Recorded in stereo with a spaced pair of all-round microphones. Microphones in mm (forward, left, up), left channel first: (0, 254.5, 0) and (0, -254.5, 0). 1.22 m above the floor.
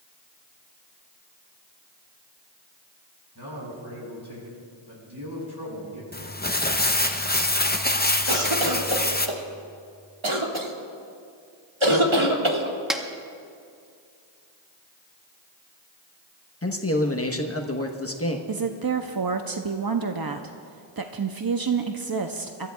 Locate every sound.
3.4 s a man speaking: 50° right (ahead or behind), 6 m
6.1 s crumpling: 20° left (ahead or behind), 0.6 m
8.3 s a cough: 65° right (ahead or behind), 1.8 m
12.9 s a snare drum: centre (ahead or behind), 0.9 m
16.6 s a man speaking: 25° left (ahead or behind), 1.1 m
18.5 s a woman speaking: 45° right (ahead or behind), 0.6 m